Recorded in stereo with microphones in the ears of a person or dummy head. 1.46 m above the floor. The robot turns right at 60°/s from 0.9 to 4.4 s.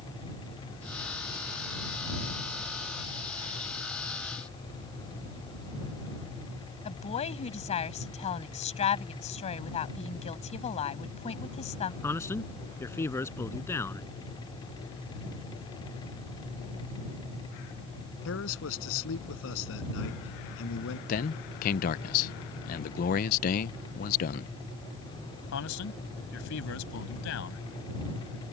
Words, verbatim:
A boy who desires to tell an extravagant story without being guilty of a lie would point with his thumb. Honeston, your fever has pulled you down. Harris was to sleep with us that night, and we went... Then came darkness, and the glorious day was done. Honeston, your fever has pulled you down.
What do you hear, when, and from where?
6.8 s a woman speaking: 35° left (ahead or behind)
12.0 s a man speaking: 15° left (ahead or behind)
18.2 s a man speaking: 75° left (ahead or behind)
21.1 s a man speaking: 45° left (ahead or behind)
25.5 s a man speaking: 75° left (ahead or behind)